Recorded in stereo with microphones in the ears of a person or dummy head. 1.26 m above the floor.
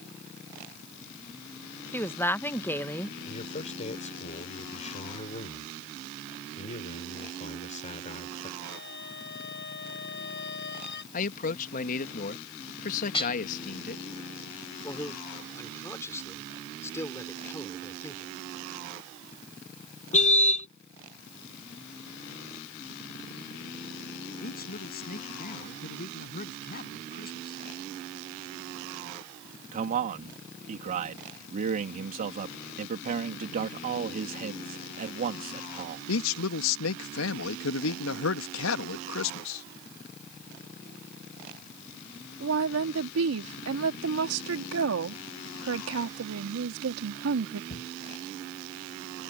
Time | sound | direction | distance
1.9 | a woman speaking | 5° left (ahead or behind) | ?
3.2 | a man speaking | 35° left (ahead or behind) | ?
8.6 | a violin | 55° left (ahead or behind) | ?
11.1 | a man speaking | 50° left (ahead or behind) | ?
13.1 | dishes clattering | 25° left (ahead or behind) | ?
14.8 | a man speaking | 20° left (ahead or behind) | ?
20.1 | a car horn | 35° left (ahead or behind) | ?
24.4 | a man speaking | 45° left (ahead or behind) | ?
29.7 | a man speaking | 45° right (ahead or behind) | ?
36.1 | a man speaking | 70° left (ahead or behind) | ?
42.4 | a woman speaking | 80° right | ?
47.7 | a shout | 35° left (ahead or behind) | ?